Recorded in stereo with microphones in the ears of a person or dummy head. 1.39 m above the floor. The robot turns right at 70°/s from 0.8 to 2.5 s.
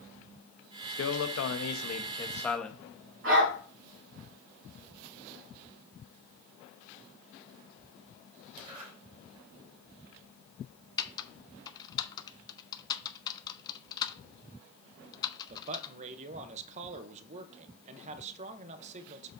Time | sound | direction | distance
1.0 | a man speaking | 65° left | 0.9 m
3.2 | a dog barking | 75° right (ahead or behind) | 4 m
8.6 | a zipper | 30° right (ahead or behind) | 3 m
11.0 | typing on a keyboard | 20° left (ahead or behind) | 0.6 m
15.5 | a man speaking | 45° right (ahead or behind) | 0.6 m